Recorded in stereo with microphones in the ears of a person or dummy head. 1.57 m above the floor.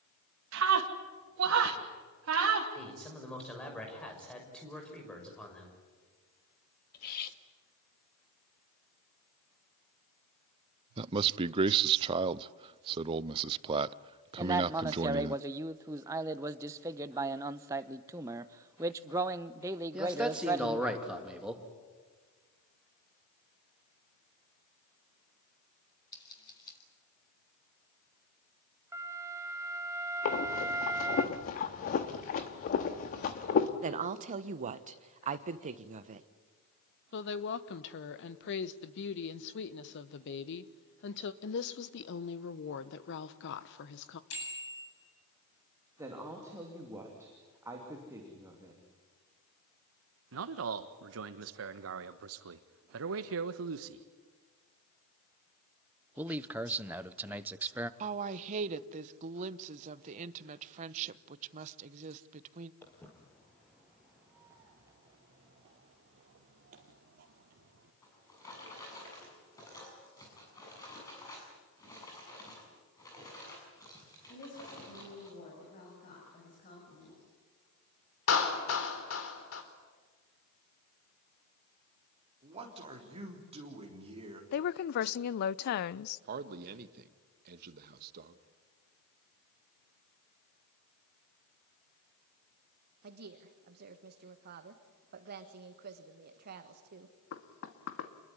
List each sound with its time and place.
0.5 s a scream: 70° right (ahead or behind), 2.0 m; by 2.6 s 85° right, 3 m
2.8 s a man speaking: 15° left (ahead or behind), 5.5 m
6.9 s cutlery clinking: 45° left (ahead or behind), 1.6 m
11.0 s a man speaking: 35° right (ahead or behind), 0.7 m
14.4 s a man speaking: 20° right (ahead or behind), 0.8 m
19.9 s a man speaking: 10° right (ahead or behind), 3 m
26.1 s scissors: 20° left (ahead or behind), 4.5 m
28.9 s a flute: 5° right (ahead or behind), 1.3 m
30.2 s breathing: 40° left (ahead or behind), 1.3 m
33.8 s a woman speaking: 35° right (ahead or behind), 1.1 m
37.1 s a woman speaking: 55° left (ahead or behind), 1.4 m
41.4 s a woman speaking: 60° left (ahead or behind), 1.5 m
44.3 s a bicycle bell: 80° left, 8.5 m
46.0 s a woman speaking: 10° right (ahead or behind), 3 m
50.3 s a man speaking: 75° right (ahead or behind), 1.2 m
56.2 s a man speaking: 15° right (ahead or behind), 0.9 m
58.0 s a woman speaking: 45° right (ahead or behind), 0.9 m
62.8 s footsteps: 15° left (ahead or behind), 2.5 m; by 67.9 s 45° right (ahead or behind), 3 m
68.0 s a drawer: 25° left (ahead or behind), 7.5 m
74.3 s a woman speaking: 50° left (ahead or behind), 7.5 m
78.3 s a clap: 75° left (ahead or behind), 4 m
82.4 s a man speaking: 25° right (ahead or behind), 3.5 m
84.5 s a woman speaking: 60° left (ahead or behind), 0.6 m
86.3 s a man speaking: 55° right (ahead or behind), 1.3 m
93.0 s a woman speaking: 45° right (ahead or behind), 1.5 m
97.3 s knocking: 70° left (ahead or behind), 1.8 m